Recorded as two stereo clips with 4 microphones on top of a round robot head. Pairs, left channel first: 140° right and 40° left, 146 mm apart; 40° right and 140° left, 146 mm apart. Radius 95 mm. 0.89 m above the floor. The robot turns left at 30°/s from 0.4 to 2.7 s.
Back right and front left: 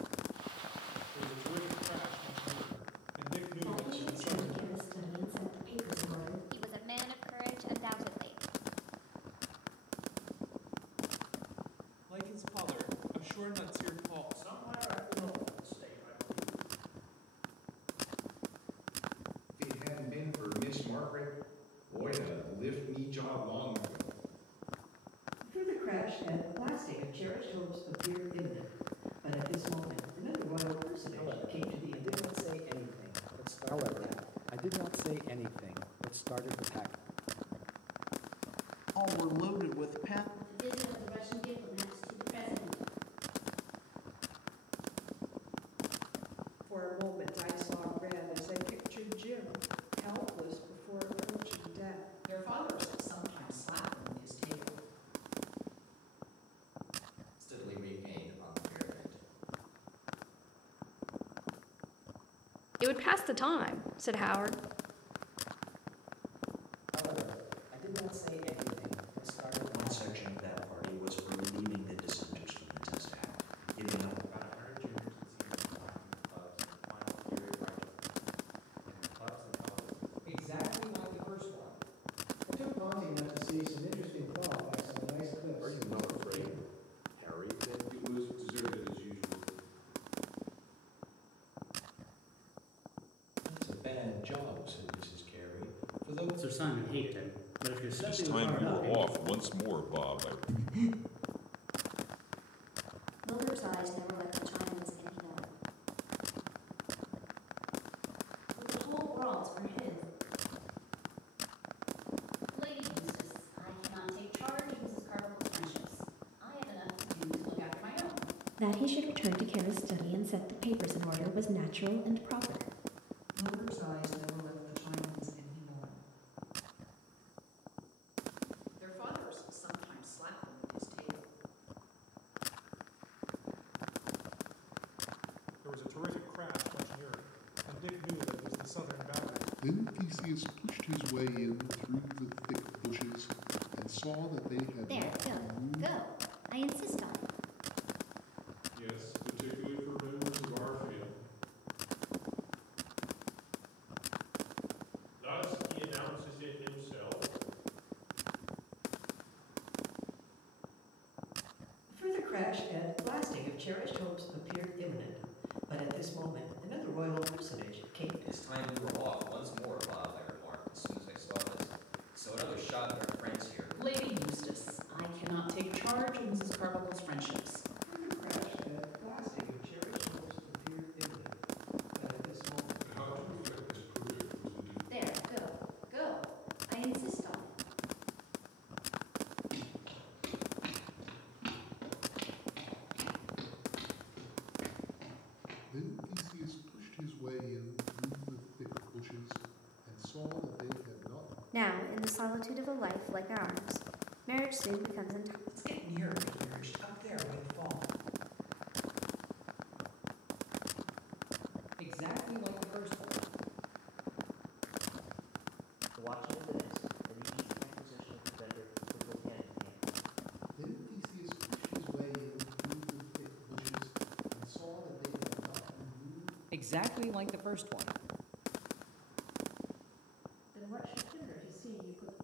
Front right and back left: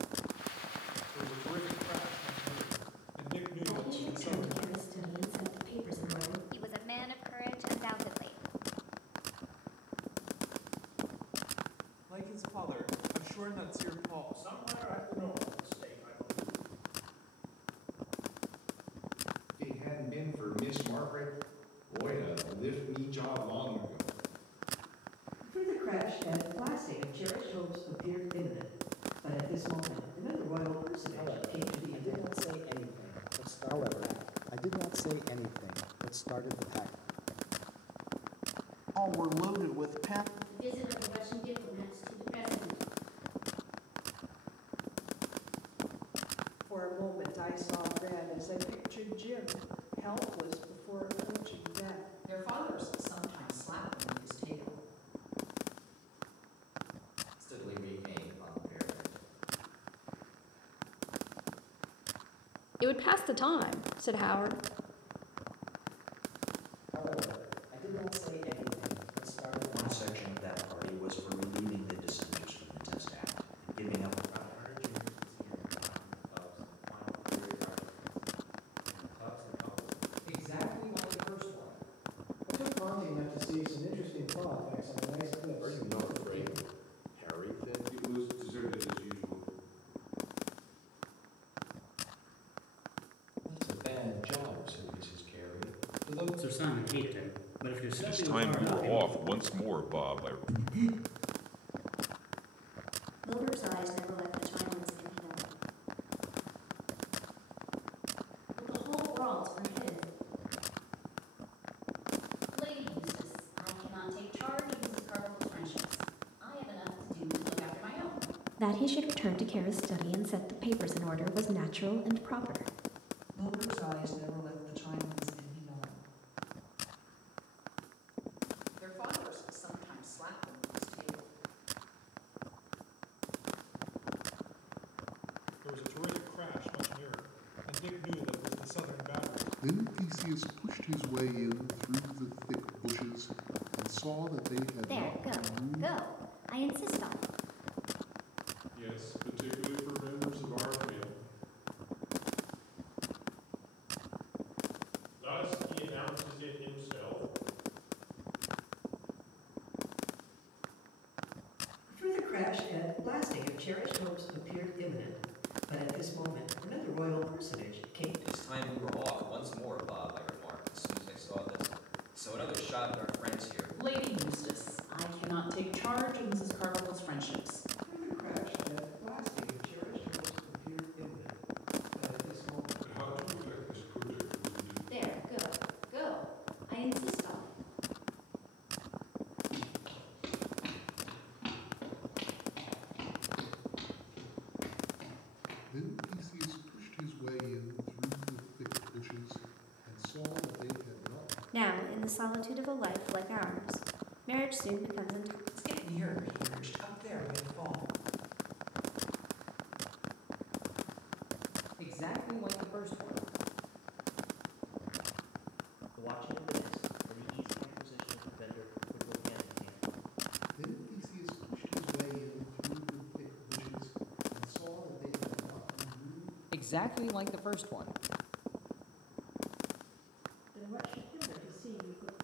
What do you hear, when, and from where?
1.1 s a man speaking: 50° left, 1.6 m; by 4.6 s 5° left, 1.6 m
3.6 s a woman speaking: 15° right, 3.5 m
6.5 s a woman speaking: 10° left, 0.8 m
12.1 s a woman speaking: 70° left, 1.4 m
14.3 s a man speaking: 60° left, 3.5 m
19.5 s a man speaking: 25° left, 2.5 m
25.4 s a man speaking: 75° left, 2.0 m
31.1 s a man speaking: 25° left, 2 m
33.7 s a man speaking: 25° right, 0.5 m
39.0 s a woman speaking: 155° right, 0.7 m
40.3 s a woman speaking: 5° right, 4.5 m
46.7 s a woman speaking: 30° left, 2.5 m
52.3 s a woman speaking: 75° left, 4 m
57.4 s a man speaking: 35° left, 4 m
62.8 s a woman speaking: 55° right, 0.5 m
66.9 s a man speaking: 35° left, 4 m
69.7 s a man speaking: 35° left, 2.5 m
74.3 s a man speaking: straight ahead, 5 m
80.2 s a man speaking: 5° right, 4 m
82.5 s a man speaking: 35° left, 2 m
85.6 s a man speaking: 5° right, 1.2 m
87.9 s a man speaking: 40° left, 4.5 m
93.5 s a man speaking: 80° left, 2.5 m
96.4 s a man speaking: 30° right, 2 m
98.0 s a man speaking: 140° right, 0.7 m
100.5 s breathing: 120° left, 1.4 m
103.2 s a woman speaking: 90° left, 2.5 m
108.6 s a woman speaking: 80° left, 3.5 m
112.5 s a woman speaking: 45° left, 5 m
118.6 s a woman speaking: 55° left, 0.9 m
123.3 s a woman speaking: 50° left, 4.5 m
128.8 s a woman speaking: 75° left, 3 m
135.6 s a man speaking: 20° right, 1.1 m
139.6 s a man speaking: 150° right, 0.8 m
144.9 s a woman speaking: 35° left, 1.3 m
148.8 s a man speaking: 50° left, 2 m
155.2 s a man speaking: 20° left, 5.5 m
161.9 s a man speaking: 10° right, 3.5 m
168.2 s a man speaking: 50° left, 3.5 m
173.8 s a woman speaking: 30° left, 2.5 m
177.7 s a man speaking: 85° left, 2.5 m
182.8 s a man speaking: 40° left, 4 m
184.9 s a woman speaking: 15° left, 3.5 m
189.5 s running footsteps: 60° left, 3.5 m; by 195.6 s 5° left, 4.5 m
195.7 s a man speaking: 25° right, 2 m
201.5 s a woman speaking: 100° left, 1.1 m
205.5 s a woman speaking: 50° left, 3.5 m
211.8 s a man speaking: 25° left, 1.3 m
216.0 s a man speaking: 30° right, 0.9 m
220.6 s a man speaking: 20° right, 2 m
226.5 s a man speaking: 15° left, 0.5 m
230.5 s a woman speaking: 105° left, 1.7 m